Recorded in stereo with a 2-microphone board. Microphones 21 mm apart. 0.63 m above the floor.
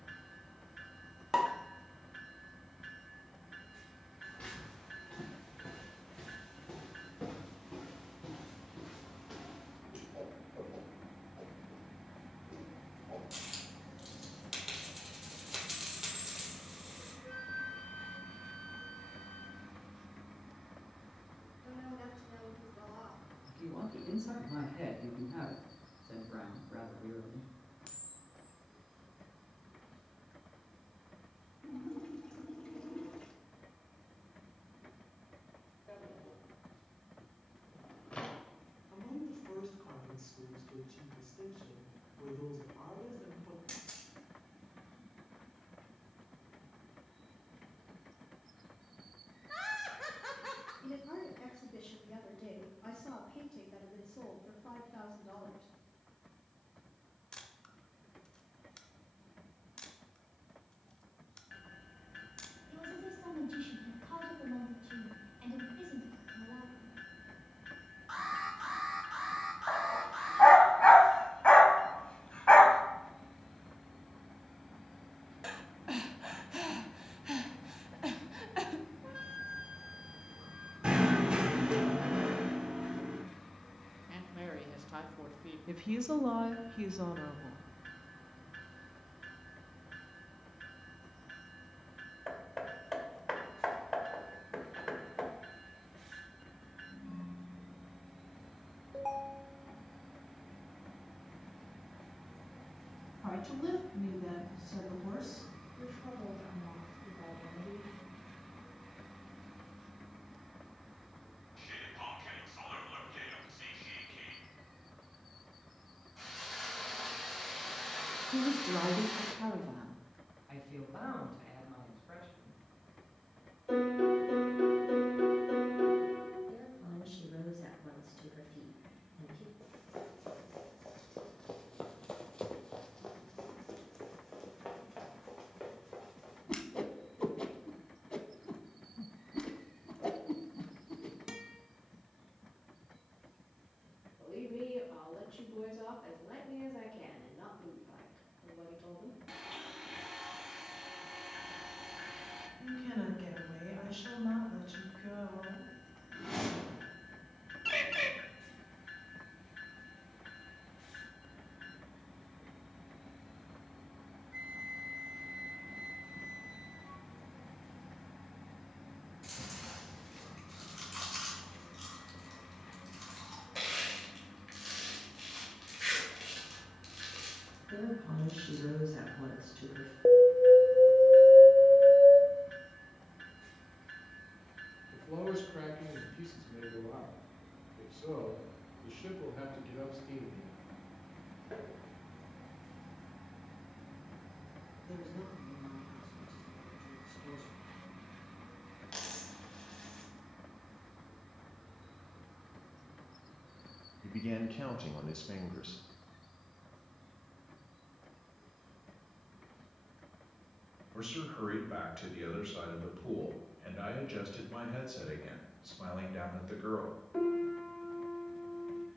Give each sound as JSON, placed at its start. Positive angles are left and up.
{"t": 1.3, "sound": "a pop", "side_deg": -25, "distance_m": 1.1}
{"t": 4.2, "sound": "footsteps", "side_deg": 70, "distance_m": 3.5}
{"t": 9.9, "sound": "a whoosh", "side_deg": -85, "distance_m": 4.0}
{"t": 13.3, "sound": "a dropped coin", "side_deg": -20, "distance_m": 3.0}
{"t": 17.2, "sound": "a flute", "side_deg": 80, "distance_m": 1.4}
{"t": 21.6, "sound": "a woman speaking", "side_deg": 10, "distance_m": 3.5}
{"t": 23.5, "sound": "a man speaking", "side_deg": -25, "distance_m": 2.0}
{"t": 27.9, "sound": "a camera shutter", "side_deg": 65, "distance_m": 1.0}
{"t": 31.6, "sound": "a splash", "side_deg": 45, "distance_m": 0.9}
{"t": 35.9, "sound": "a drawer", "side_deg": 65, "distance_m": 1.3}
{"t": 38.9, "sound": "a woman speaking", "side_deg": 30, "distance_m": 2.5}
{"t": 43.7, "sound": "a camera shutter", "side_deg": 65, "distance_m": 1.6}
{"t": 49.5, "sound": "laughter", "side_deg": -5, "distance_m": 0.7}
{"t": 50.8, "sound": "a woman speaking", "side_deg": 45, "distance_m": 1.1}
{"t": 57.3, "sound": "a camera shutter", "side_deg": 40, "distance_m": 0.8}
{"t": 62.7, "sound": "a woman speaking", "side_deg": -60, "distance_m": 2.5}
{"t": 68.1, "sound": "an alarm", "side_deg": -25, "distance_m": 1.7}
{"t": 69.7, "sound": "a dog barking", "side_deg": 65, "distance_m": 0.8}
{"t": 75.4, "sound": "breathing", "side_deg": -30, "distance_m": 0.5}
{"t": 79.0, "sound": "a flute", "side_deg": -55, "distance_m": 0.9}
{"t": 80.8, "sound": "knocking", "side_deg": -50, "distance_m": 0.8}
{"t": 84.1, "sound": "a man speaking", "side_deg": -15, "distance_m": 0.7}
{"t": 85.7, "sound": "a woman speaking", "side_deg": -40, "distance_m": 0.6}
{"t": 92.3, "sound": "hammering", "side_deg": 15, "distance_m": 1.0}
{"t": 96.9, "sound": "a ringtone", "side_deg": 0, "distance_m": 4.5}
{"t": 98.9, "sound": "a ringtone", "side_deg": -30, "distance_m": 0.9}
{"t": 103.2, "sound": "a woman speaking", "side_deg": 0, "distance_m": 4.0}
{"t": 105.8, "sound": "a woman speaking", "side_deg": -10, "distance_m": 3.5}
{"t": 111.6, "sound": "whispering", "side_deg": 5, "distance_m": 3.0}
{"t": 116.2, "sound": "sawing", "side_deg": 5, "distance_m": 3.0}
{"t": 118.3, "sound": "a woman speaking", "side_deg": -30, "distance_m": 0.8}
{"t": 120.5, "sound": "a man speaking", "side_deg": -10, "distance_m": 4.0}
{"t": 123.7, "sound": "a piano", "side_deg": 15, "distance_m": 3.0}
{"t": 126.5, "sound": "a woman speaking", "side_deg": 15, "distance_m": 4.0}
{"t": 129.6, "sound": "running footsteps", "side_deg": 15, "distance_m": 2.0}
{"t": 136.5, "sound": "a whoosh", "side_deg": 45, "distance_m": 0.6}
{"t": 141.3, "sound": "a guitar", "side_deg": -40, "distance_m": 0.5}
{"t": 144.2, "sound": "a woman speaking", "side_deg": 25, "distance_m": 3.0}
{"t": 149.3, "sound": "a blender", "side_deg": -20, "distance_m": 0.9}
{"t": 152.6, "sound": "a woman speaking", "side_deg": -5, "distance_m": 3.5}
{"t": 156.1, "sound": "a whoosh", "side_deg": 15, "distance_m": 2.0}
{"t": 157.7, "sound": "a bird", "side_deg": 0, "distance_m": 0.7}
{"t": 164.3, "sound": "a flute", "side_deg": -50, "distance_m": 0.5}
{"t": 169.2, "sound": "chewing", "side_deg": 5, "distance_m": 4.5}
{"t": 173.6, "sound": "crushing", "side_deg": 5, "distance_m": 2.5}
{"t": 177.7, "sound": "a woman speaking", "side_deg": -75, "distance_m": 4.0}
{"t": 180.1, "sound": "an alarm", "side_deg": 15, "distance_m": 0.6}
{"t": 184.9, "sound": "a man speaking", "side_deg": 15, "distance_m": 2.0}
{"t": 191.5, "sound": "tapping", "side_deg": -55, "distance_m": 1.8}
{"t": 194.8, "sound": "a man speaking", "side_deg": 30, "distance_m": 3.0}
{"t": 198.9, "sound": "a dropped coin", "side_deg": 40, "distance_m": 1.7}
{"t": 204.0, "sound": "a man speaking", "side_deg": 45, "distance_m": 0.7}
{"t": 210.9, "sound": "a man speaking", "side_deg": -15, "distance_m": 2.5}
{"t": 217.1, "sound": "a piano", "side_deg": 30, "distance_m": 1.1}